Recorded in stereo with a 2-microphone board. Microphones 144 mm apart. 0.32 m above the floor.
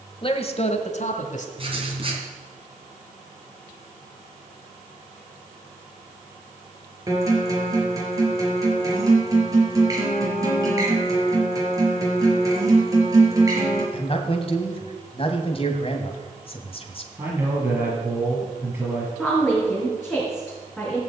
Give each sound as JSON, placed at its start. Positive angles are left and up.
{"t": 0.2, "sound": "a man speaking", "side_deg": 35, "distance_m": 1.7}
{"t": 1.6, "sound": "writing", "side_deg": -40, "distance_m": 2.5}
{"t": 7.1, "sound": "a guitar", "side_deg": -25, "distance_m": 4.5}
{"t": 13.9, "sound": "a man speaking", "side_deg": 40, "distance_m": 2.0}
{"t": 17.2, "sound": "a man speaking", "side_deg": -15, "distance_m": 7.0}
{"t": 19.2, "sound": "a woman speaking", "side_deg": 0, "distance_m": 4.0}